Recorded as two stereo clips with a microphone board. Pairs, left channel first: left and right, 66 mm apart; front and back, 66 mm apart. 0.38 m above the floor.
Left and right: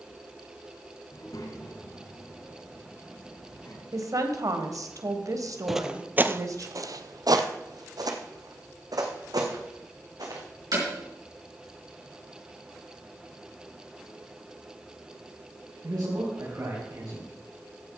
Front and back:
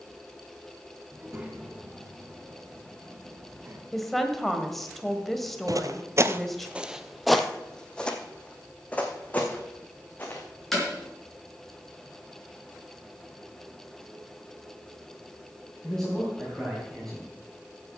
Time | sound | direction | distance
1.1 | a child speaking | 105° left | 2 m
3.9 | a woman speaking | 85° right | 1.5 m
5.7 | footsteps | 175° right | 0.6 m
10.7 | hammering | 85° right | 4.5 m
15.8 | a man speaking | 80° right | 3 m